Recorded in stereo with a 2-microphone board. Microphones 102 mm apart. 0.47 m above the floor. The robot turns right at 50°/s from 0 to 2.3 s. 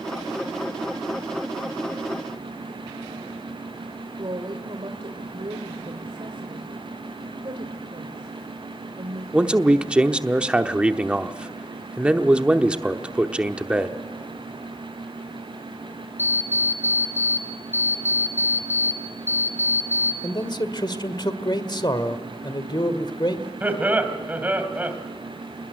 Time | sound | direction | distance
4.2 | a woman speaking | 55° right (ahead or behind) | 2 m
9.3 | a man speaking | 10° right (ahead or behind) | 1.0 m
16.2 | an alarm clock | 25° left (ahead or behind) | 2.5 m
20.2 | a man speaking | 50° left (ahead or behind) | 1.7 m
23.6 | laughter | 15° right (ahead or behind) | 3 m